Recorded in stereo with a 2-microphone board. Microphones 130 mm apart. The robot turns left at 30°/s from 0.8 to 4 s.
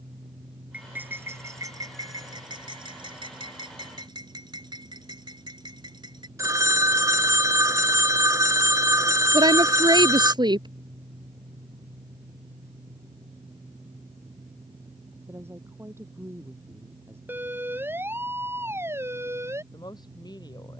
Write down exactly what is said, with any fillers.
But I'm afraid to sleep. But as I quite agree with you, as the most menial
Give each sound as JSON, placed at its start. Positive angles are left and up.
{"t": 0.7, "sound": "cutlery clinking", "side_deg": -10}
{"t": 6.4, "sound": "a phone ringing", "side_deg": -25}
{"t": 9.3, "sound": "a woman speaking", "side_deg": -35}
{"t": 15.3, "sound": "a woman speaking", "side_deg": -20}
{"t": 17.3, "sound": "a siren", "side_deg": -15}
{"t": 19.7, "sound": "a woman speaking", "side_deg": 35}